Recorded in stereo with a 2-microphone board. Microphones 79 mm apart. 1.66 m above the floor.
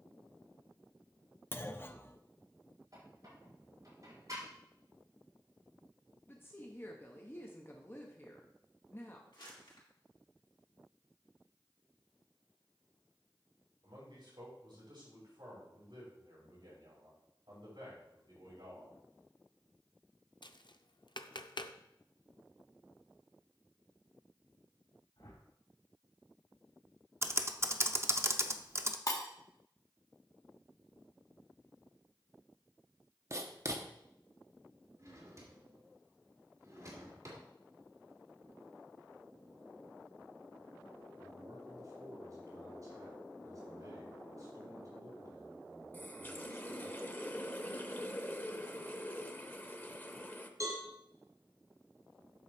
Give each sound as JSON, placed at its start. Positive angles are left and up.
{"t": 1.5, "sound": "a clunk", "side_deg": 30, "distance_m": 0.6}
{"t": 2.9, "sound": "a squeak", "side_deg": -45, "distance_m": 4.5}
{"t": 6.3, "sound": "a woman speaking", "side_deg": 30, "distance_m": 1.0}
{"t": 9.3, "sound": "crumpling", "side_deg": 65, "distance_m": 2.5}
{"t": 13.8, "sound": "a man speaking", "side_deg": -65, "distance_m": 5.0}
{"t": 20.4, "sound": "tapping", "side_deg": 70, "distance_m": 0.5}
{"t": 25.2, "sound": "a whoosh", "side_deg": 75, "distance_m": 3.0}
{"t": 27.2, "sound": "typing on a keyboard", "side_deg": -35, "distance_m": 0.6}
{"t": 29.1, "sound": "breaking glass", "side_deg": 45, "distance_m": 1.2}
{"t": 33.3, "sound": "writing", "side_deg": -40, "distance_m": 0.9}
{"t": 35.0, "sound": "a drawer", "side_deg": -40, "distance_m": 2.0}
{"t": 41.2, "sound": "a man speaking", "side_deg": -45, "distance_m": 4.5}
{"t": 45.9, "sound": "a running tap", "side_deg": 25, "distance_m": 0.7}
{"t": 50.6, "sound": "a cowbell", "side_deg": -45, "distance_m": 2.5}